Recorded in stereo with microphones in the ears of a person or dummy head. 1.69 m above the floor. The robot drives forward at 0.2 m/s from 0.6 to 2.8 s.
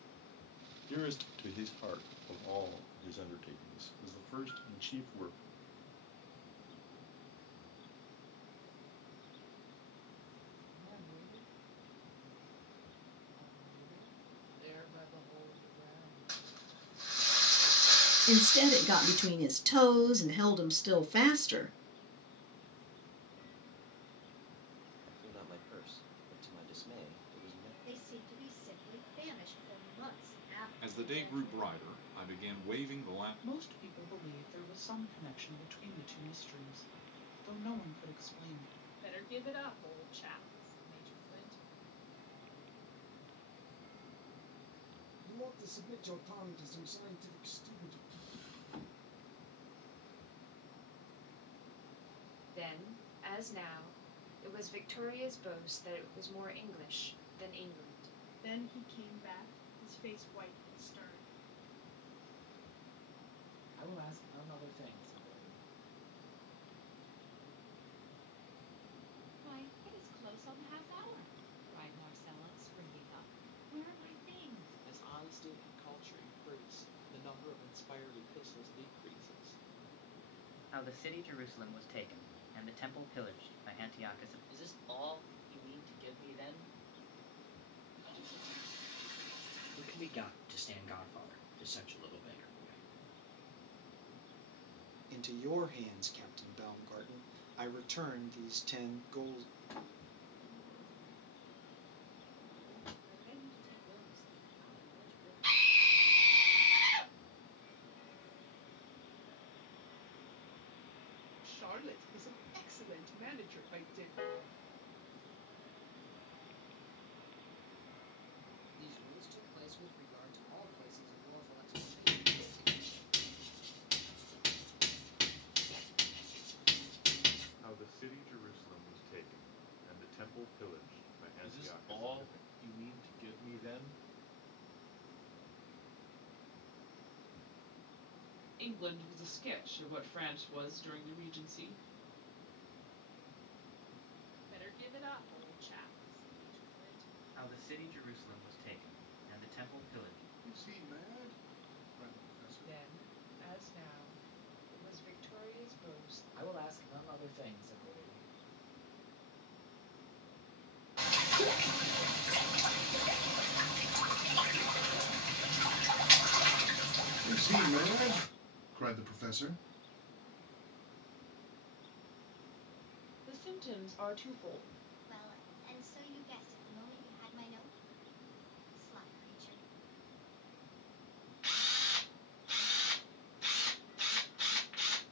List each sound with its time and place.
0.9 s a man speaking: 45° left (ahead or behind), 0.7 m; by 5.5 s 65° left (ahead or behind), 0.5 m
4.5 s a piano: 65° right (ahead or behind), 1.4 m
10.7 s a woman speaking: 40° right (ahead or behind), 1.0 m
16.3 s crumpling: 70° right (ahead or behind), 1.3 m
18.3 s a woman speaking: 20° right (ahead or behind), 0.8 m
25.0 s a man speaking: 25° right (ahead or behind), 0.6 m
27.9 s a woman speaking: 55° right (ahead or behind), 1.3 m
30.8 s a man speaking: 65° right (ahead or behind), 0.5 m
33.4 s a woman speaking: 40° left (ahead or behind), 0.9 m
39.0 s a woman speaking: 55° left (ahead or behind), 0.8 m
45.2 s a man speaking: 40° right (ahead or behind), 1.1 m
48.1 s a drawer: 45° right (ahead or behind), 2 m
52.5 s a woman speaking: 20° right (ahead or behind), 1.3 m
58.4 s a woman speaking: 55° left (ahead or behind), 0.6 m
63.8 s a man speaking: 35° right (ahead or behind), 1.4 m
69.4 s a woman speaking: 45° right (ahead or behind), 0.5 m
74.8 s a woman speaking: 40° left (ahead or behind), 0.6 m
80.7 s a man speaking: 65° left (ahead or behind), 0.6 m
84.5 s a man speaking: 65° right (ahead or behind), 1.4 m
88.0 s a toilet flushing: 30° right (ahead or behind), 1.1 m
89.8 s a man speaking: 25° left (ahead or behind), 0.7 m
95.1 s a man speaking: 60° right (ahead or behind), 0.6 m
99.7 s a sliding door: 10° left (ahead or behind), 0.5 m
103.0 s a woman speaking: 25° right (ahead or behind), 2.0 m
105.4 s a scream: 65° right (ahead or behind), 2 m
111.4 s a woman speaking: 45° right (ahead or behind), 0.9 m
114.2 s a piano: 75° left (ahead or behind), 0.5 m
118.8 s a man speaking: 75° right (ahead or behind), 0.7 m
121.7 s writing: 40° right (ahead or behind), 1.8 m
127.6 s a man speaking: 25° left (ahead or behind), 0.7 m
131.4 s a man speaking: 10° right (ahead or behind), 1.7 m
138.6 s a woman speaking: 40° right (ahead or behind), 1.3 m
144.5 s a woman speaking: 60° right (ahead or behind), 1.0 m
147.3 s a man speaking: 55° right (ahead or behind), 2.5 m
150.4 s a man speaking: 25° right (ahead or behind), 2 m
152.7 s a woman speaking: 30° right (ahead or behind), 2 m
156.3 s a man speaking: 15° right (ahead or behind), 1.6 m
161.0 s a bird: 50° right (ahead or behind), 1.2 m
167.2 s a man speaking: 85° right, 1.1 m
173.3 s a woman speaking: 5° left (ahead or behind), 1.0 m
175.1 s a woman speaking: 60° right (ahead or behind), 2.5 m
181.4 s a drill: 5° right (ahead or behind), 1.2 m